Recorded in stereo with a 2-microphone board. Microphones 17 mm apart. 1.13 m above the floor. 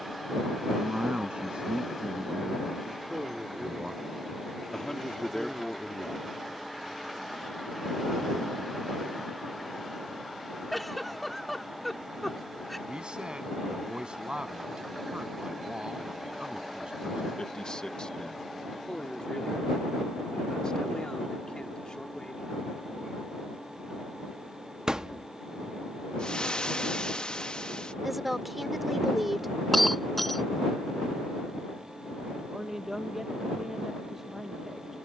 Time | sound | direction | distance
0.7 | a man speaking | 75° right (ahead or behind) | ?
3.0 | a man speaking | 80° right | ?
4.7 | a man speaking | 40° left (ahead or behind) | ?
10.7 | a giggle | 10° left (ahead or behind) | ?
12.9 | a man speaking | 75° right (ahead or behind) | ?
17.4 | a man speaking | 55° left (ahead or behind) | ?
18.7 | a man speaking | 65° left (ahead or behind) | ?
24.9 | a thud | 50° right (ahead or behind) | ?
26.2 | frying | 75° left (ahead or behind) | ?
28.0 | a woman speaking | 15° right (ahead or behind) | ?
29.7 | breaking glass | 10° left (ahead or behind) | ?
32.5 | a woman speaking | 20° right (ahead or behind) | ?